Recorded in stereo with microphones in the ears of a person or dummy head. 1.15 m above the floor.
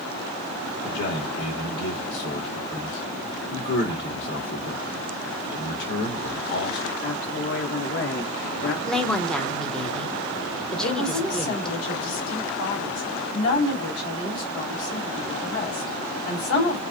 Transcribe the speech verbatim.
The giant came and gave the sword to the prince, and girded himself with it. In return, the paused. After the warrior went away, Ralph lay one down immediately. The genie disappeared. It was an assemblage of distinct bodies, none of which had any strong sympathy with the rest, and some of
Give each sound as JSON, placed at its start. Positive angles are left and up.
{"t": 0.8, "sound": "a man speaking", "side_deg": 70, "distance_m": 2.5}
{"t": 7.0, "sound": "a woman speaking", "side_deg": 60, "distance_m": 1.6}
{"t": 8.8, "sound": "a woman speaking", "side_deg": 5, "distance_m": 0.8}
{"t": 10.8, "sound": "a woman speaking", "side_deg": 75, "distance_m": 2.5}